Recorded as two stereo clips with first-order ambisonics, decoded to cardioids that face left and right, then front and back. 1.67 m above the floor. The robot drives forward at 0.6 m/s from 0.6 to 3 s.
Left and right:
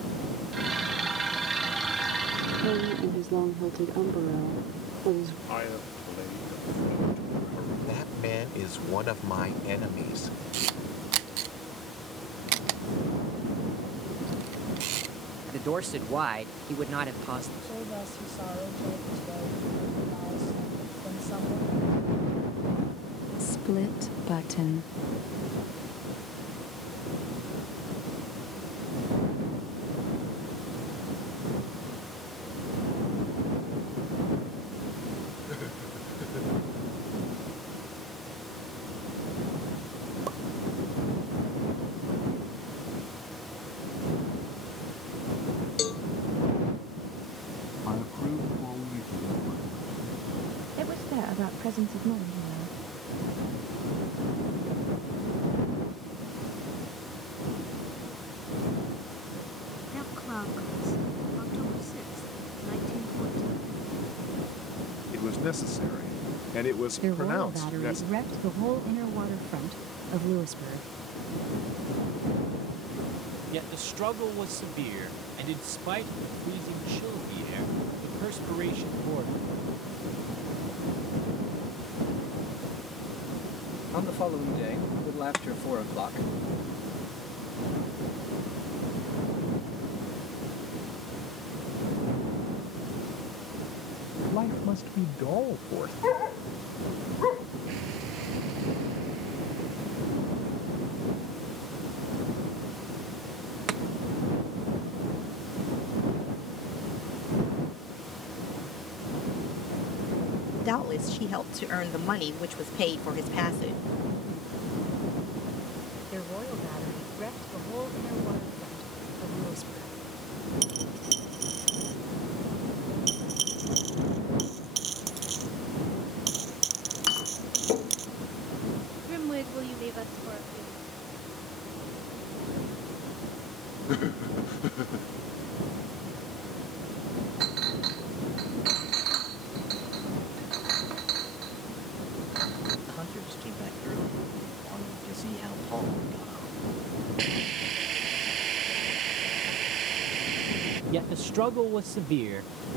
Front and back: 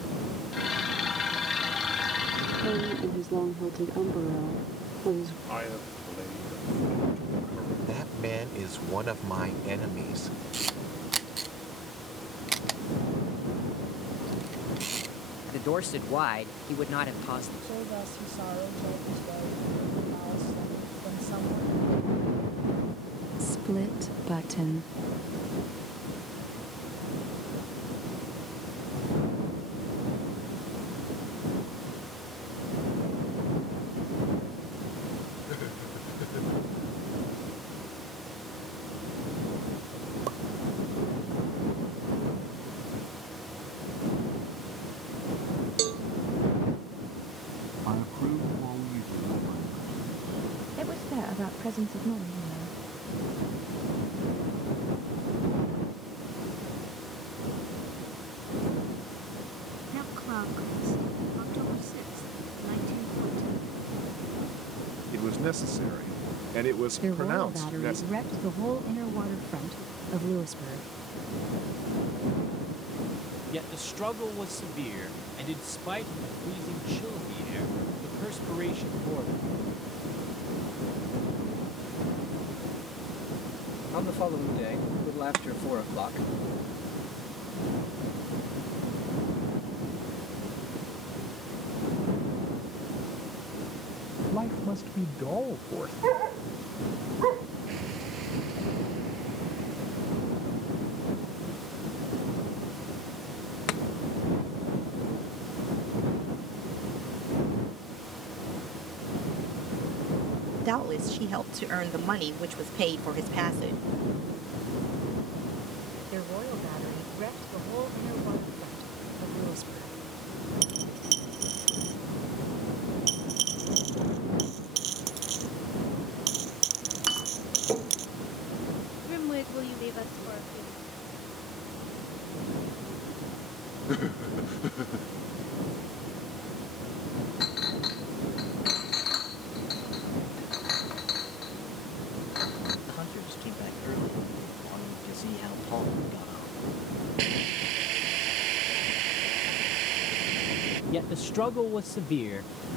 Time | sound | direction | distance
2.6 | a woman speaking | 110° right | ?
5.5 | a man speaking | 90° left | ?
7.9 | a man speaking | 105° left | ?
10.5 | a camera shutter | 105° right | ?
15.5 | a man speaking | 20° right | ?
17.6 | a woman speaking | straight behind | ?
23.4 | a woman speaking | 100° left | ?
35.5 | laughter | 10° left | ?
40.3 | a pop | 150° right | ?
45.8 | a cowbell | 145° left | ?
47.9 | a man speaking | 165° left | ?
50.8 | a woman speaking | 100° right | ?
59.9 | a woman speaking | 175° left | ?
65.1 | a man speaking | 150° left | ?
67.0 | a woman speaking | 115° right | ?
73.5 | a man speaking | 90° right | ?
83.9 | a man speaking | 40° left | ?
85.3 | chopping | 170° left | ?
94.3 | a man speaking | 85° left | ?
96.0 | a dog barking | 145° left | ?
97.7 | an explosion | 125° right | ?
103.7 | chopping | 35° right | ?
110.7 | a woman speaking | 135° left | ?
116.1 | a woman speaking | 175° left | ?
120.6 | a dropped coin | 150° right | ?
127.1 | a clink | 100° left | ?
129.1 | a woman speaking | 30° right | ?
133.9 | laughter | 60° left | ?
137.4 | a clink | 55° right | ?
142.9 | a man speaking | straight ahead | ?
147.2 | a hiss | 150° right | ?
150.9 | a man speaking | 65° right | ?